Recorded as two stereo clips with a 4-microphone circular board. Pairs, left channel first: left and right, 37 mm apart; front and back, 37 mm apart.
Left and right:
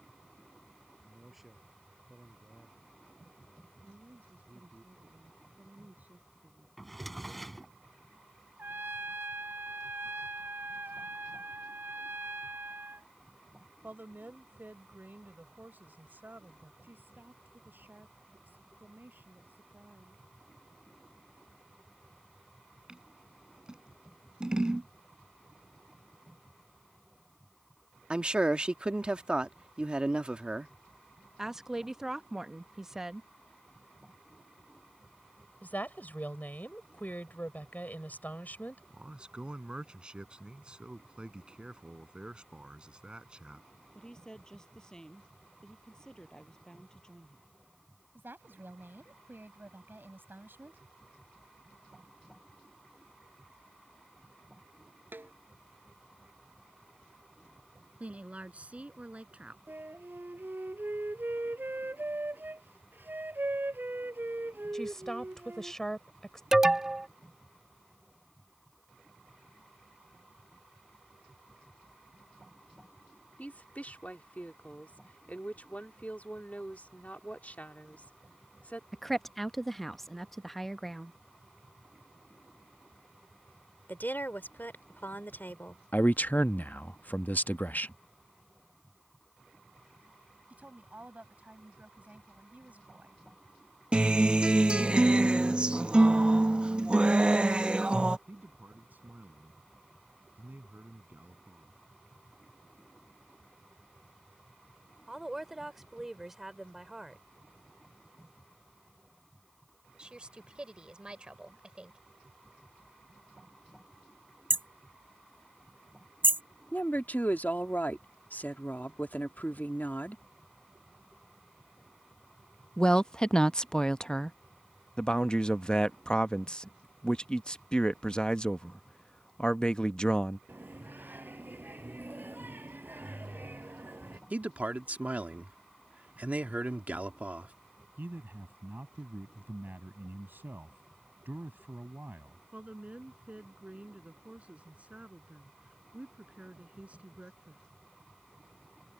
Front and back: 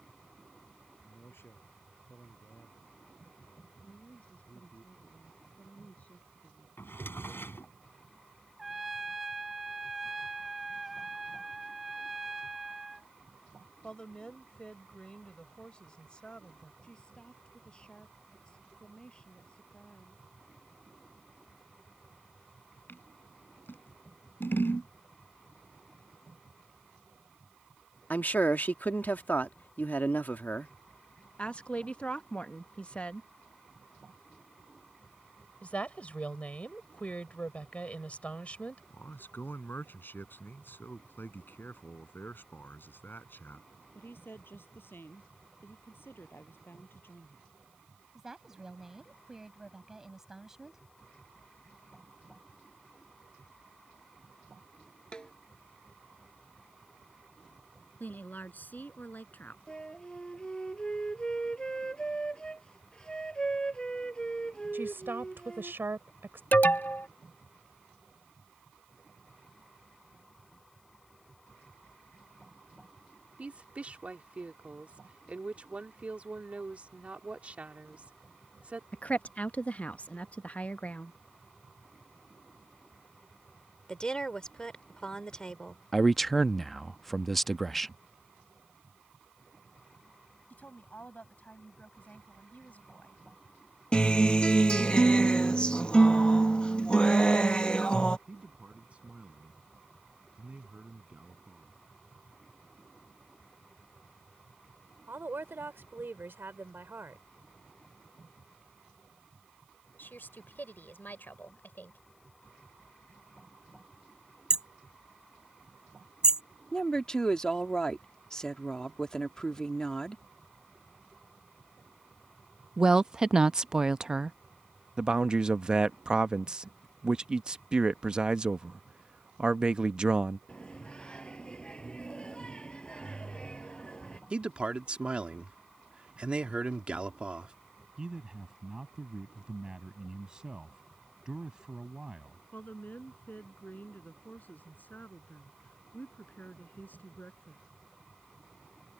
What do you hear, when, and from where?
1.0 s a man speaking: 10° right
3.8 s a woman speaking: 55° right
6.8 s a drawer: straight ahead
8.6 s a trumpet: 100° right
13.8 s a woman speaking: 65° right
16.8 s a woman speaking: 65° right
22.9 s scissors: 25° right
28.1 s a man speaking: 35° right
31.4 s a woman speaking: 25° right
35.6 s a woman speaking: 50° left
38.9 s a man speaking: 30° right
44.0 s a woman speaking: 15° left
48.1 s a woman speaking: 105° right
55.1 s a snare drum: 70° right
58.0 s a woman speaking: 40° right
59.7 s a flute: 70° right
64.7 s a woman speaking: 165° left
66.5 s an alarm: 15° right
73.4 s a woman speaking: 125° left
78.9 s a woman speaking: 10° left
83.9 s a woman speaking: 65° left
85.9 s a man speaking: 85° left
90.5 s a woman speaking: 45° right
93.9 s a guitar: 50° right
98.3 s a man speaking: 125° right
105.1 s a woman speaking: 175° right
110.0 s a woman speaking: 30° right
114.5 s hammering: 115° right
116.7 s a woman speaking: 65° left
122.8 s a woman speaking: 130° left
125.0 s a man speaking: 130° left
130.5 s singing: 65° right
134.3 s a man speaking: 125° right
138.0 s a man speaking: 115° right
142.5 s a woman speaking: 40° right